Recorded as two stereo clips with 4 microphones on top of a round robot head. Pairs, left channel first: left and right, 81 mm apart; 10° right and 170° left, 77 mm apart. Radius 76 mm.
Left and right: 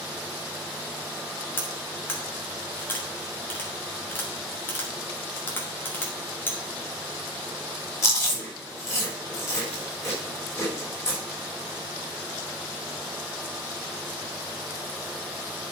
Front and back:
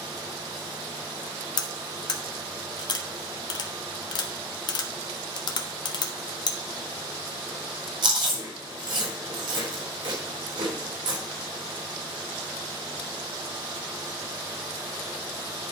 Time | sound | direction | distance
1.6 | cutlery clinking | 20° left | 1.1 m
8.0 | chewing | 145° left | 5 m